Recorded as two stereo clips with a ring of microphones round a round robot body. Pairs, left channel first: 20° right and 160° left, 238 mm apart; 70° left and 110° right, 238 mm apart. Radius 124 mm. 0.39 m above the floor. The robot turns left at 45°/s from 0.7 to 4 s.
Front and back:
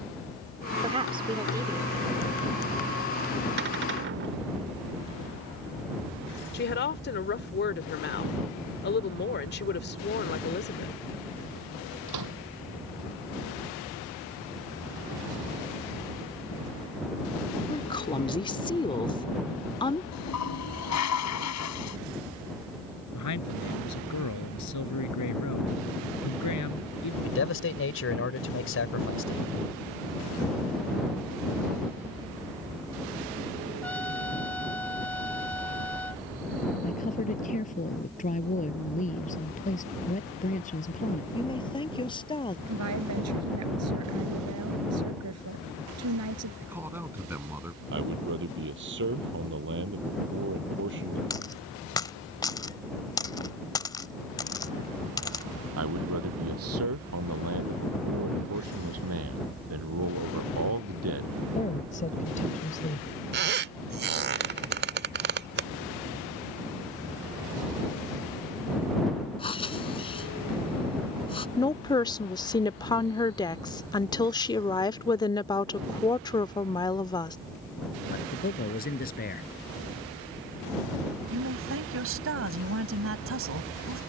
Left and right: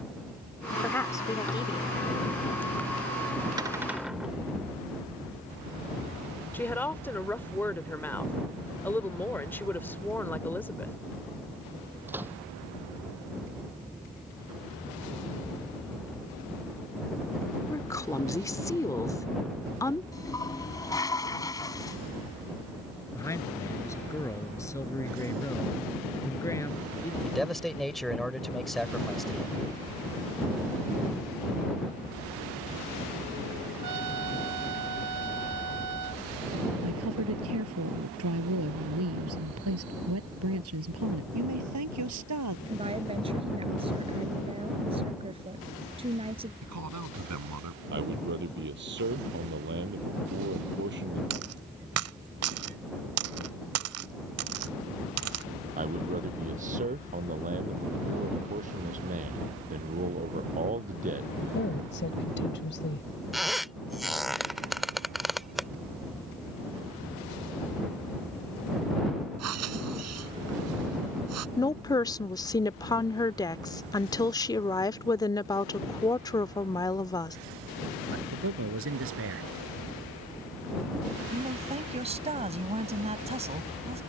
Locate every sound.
0.8 s a woman speaking: 140° left; by 2.1 s 85° left
3.6 s a cupboard door: straight behind; by 4.4 s 160° left
6.5 s a woman speaking: 10° right
12.1 s a microwave: 165° left
17.7 s a woman speaking: 10° left
20.1 s a toilet flushing: 10° right
23.1 s a man speaking: 10° right
27.2 s a man speaking: 20° right
33.8 s a trumpet: 105° right
36.8 s a woman speaking: 80° right
41.3 s a man speaking: 95° right
42.7 s a woman speaking: straight behind
46.6 s a man speaking: 120° right
47.9 s a man speaking: 160° right
51.3 s a dropped coin: 95° right
55.8 s a man speaking: 175° right
61.5 s a woman speaking: 30° left
63.3 s a squeak: 160° left
69.4 s breathing: 90° right
71.6 s a woman speaking: 20° left
78.1 s a man speaking: 75° right
81.3 s a man speaking: 175° right